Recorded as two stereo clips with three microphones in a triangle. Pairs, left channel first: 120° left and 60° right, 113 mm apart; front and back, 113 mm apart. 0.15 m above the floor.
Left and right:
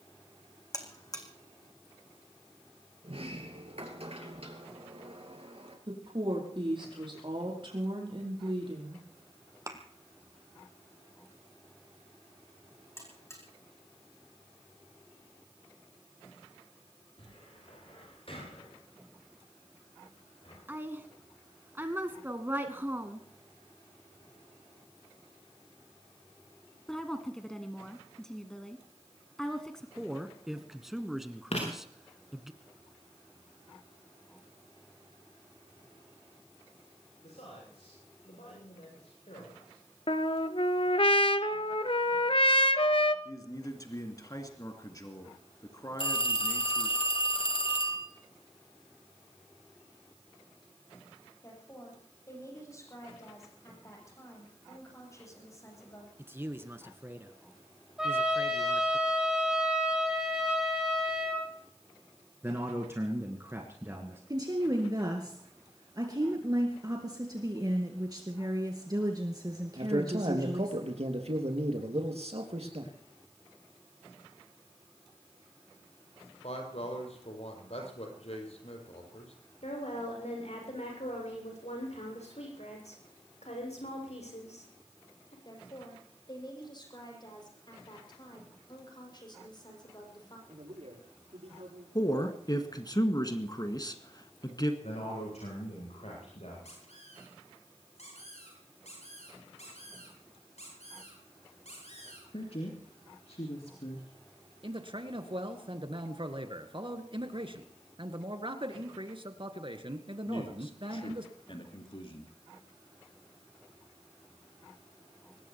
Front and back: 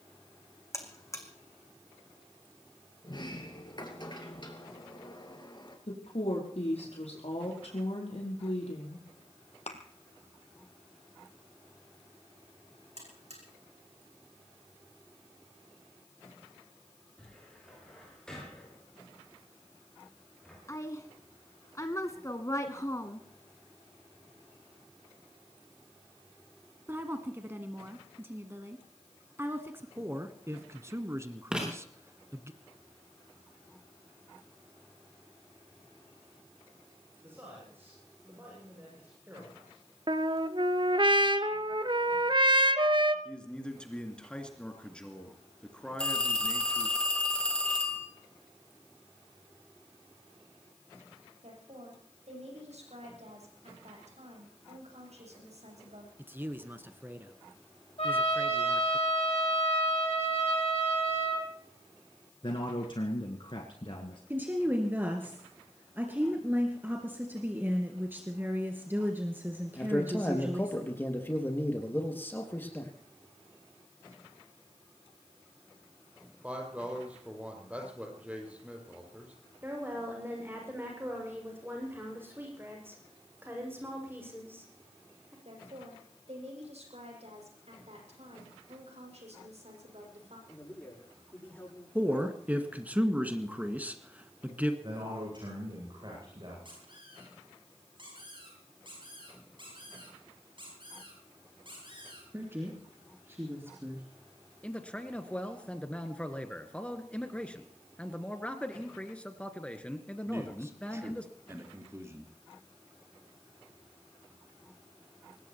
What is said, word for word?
The poor beast was all torn and bleeding. I... I must go right home. But I won't think of it anymore, continued Lily. I will fix it. Or, if consumers increase, the... He is neither to be enticed nor cajoled. The cry of his nature. Therefore, they may be described as, at that time, unconscious in the sense of a... It's you he's most afraid of. He's afraid you want to... Then Otto turned and crept down the... Continuing thus, I came at length opposite to the inn at which the various diligences and carriages... After a time, the culprit began to feel the need of a little self-respect. Five dollars for one. That's what J. Smith offers. Farewell, and then add the macaroni with one pound of sweetbreads, cut in small pieces. Therefore, they may be described as, at that time, unconscious in the sense of defiance. Or, if consumers increase, a gift... Then Otto turned and crashed down. Bridget, she whispered. In the train of wealth and demand for labor followed immigration, and the more rapid increase of population in the northern than in the... And a conclusion.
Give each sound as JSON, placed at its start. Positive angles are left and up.
{"t": 0.7, "sound": "a buzzer", "azimuth_deg": 60, "distance_m": 2.0}
{"t": 3.0, "sound": "a sliding door", "azimuth_deg": -40, "distance_m": 2.5}
{"t": 5.9, "sound": "a woman speaking", "azimuth_deg": -15, "distance_m": 5.0}
{"t": 9.7, "sound": "a thud", "azimuth_deg": 0, "distance_m": 1.7}
{"t": 13.0, "sound": "a buzzer", "azimuth_deg": -175, "distance_m": 7.0}
{"t": 17.2, "sound": "a cupboard door", "azimuth_deg": 85, "distance_m": 10.0}
{"t": 20.7, "sound": "a woman speaking", "azimuth_deg": -15, "distance_m": 1.1}
{"t": 26.9, "sound": "a woman speaking", "azimuth_deg": -165, "distance_m": 1.2}
{"t": 30.0, "sound": "a man speaking", "azimuth_deg": -145, "distance_m": 1.3}
{"t": 31.5, "sound": "writing", "azimuth_deg": 100, "distance_m": 6.0}
{"t": 37.2, "sound": "a man speaking", "azimuth_deg": 110, "distance_m": 8.5}
{"t": 40.1, "sound": "a trumpet", "azimuth_deg": 145, "distance_m": 0.6}
{"t": 43.2, "sound": "a man speaking", "azimuth_deg": 80, "distance_m": 2.5}
{"t": 46.0, "sound": "a phone ringing", "azimuth_deg": 80, "distance_m": 2.5}
{"t": 51.4, "sound": "a woman speaking", "azimuth_deg": -175, "distance_m": 8.5}
{"t": 56.2, "sound": "a man speaking", "azimuth_deg": -120, "distance_m": 1.7}
{"t": 58.0, "sound": "a trumpet", "azimuth_deg": 25, "distance_m": 4.5}
{"t": 62.4, "sound": "a man speaking", "azimuth_deg": 0, "distance_m": 2.0}
{"t": 64.3, "sound": "a woman speaking", "azimuth_deg": -110, "distance_m": 2.5}
{"t": 69.8, "sound": "a man speaking", "azimuth_deg": -70, "distance_m": 3.0}
{"t": 76.4, "sound": "a man speaking", "azimuth_deg": 105, "distance_m": 5.5}
{"t": 79.6, "sound": "a woman speaking", "azimuth_deg": 110, "distance_m": 8.0}
{"t": 85.5, "sound": "a woman speaking", "azimuth_deg": 170, "distance_m": 6.5}
{"t": 90.5, "sound": "a man speaking", "azimuth_deg": -70, "distance_m": 8.0}
{"t": 92.0, "sound": "a man speaking", "azimuth_deg": 115, "distance_m": 1.9}
{"t": 94.8, "sound": "a man speaking", "azimuth_deg": 135, "distance_m": 10.0}
{"t": 96.7, "sound": "a squeak", "azimuth_deg": 140, "distance_m": 8.5}
{"t": 102.3, "sound": "a woman speaking", "azimuth_deg": 115, "distance_m": 3.0}
{"t": 104.6, "sound": "a man speaking", "azimuth_deg": -75, "distance_m": 1.9}
{"t": 110.3, "sound": "a man speaking", "azimuth_deg": 125, "distance_m": 2.5}